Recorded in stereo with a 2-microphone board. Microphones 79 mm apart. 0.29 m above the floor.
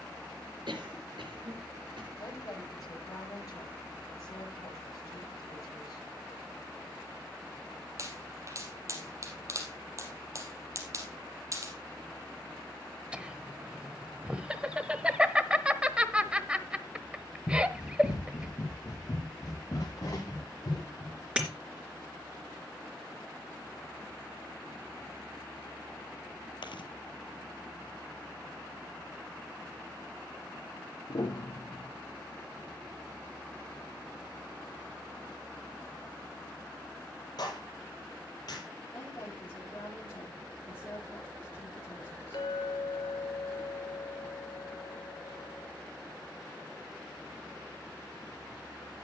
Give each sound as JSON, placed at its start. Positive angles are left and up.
{"t": 0.7, "sound": "a cough", "side_deg": -75, "distance_m": 5.0}
{"t": 2.2, "sound": "a woman speaking", "side_deg": 45, "distance_m": 9.5}
{"t": 8.0, "sound": "a pop", "side_deg": -40, "distance_m": 3.5}
{"t": 13.1, "sound": "laughter", "side_deg": -15, "distance_m": 1.1}
{"t": 17.5, "sound": "running footsteps", "side_deg": 45, "distance_m": 5.0}
{"t": 21.4, "sound": "breaking glass", "side_deg": -10, "distance_m": 2.5}
{"t": 26.6, "sound": "chewing", "side_deg": 85, "distance_m": 1.2}
{"t": 31.1, "sound": "a piano", "side_deg": 75, "distance_m": 1.5}
{"t": 37.4, "sound": "a clap", "side_deg": 55, "distance_m": 7.0}
{"t": 38.9, "sound": "a woman speaking", "side_deg": 20, "distance_m": 8.0}
{"t": 42.3, "sound": "a clink", "side_deg": 65, "distance_m": 3.0}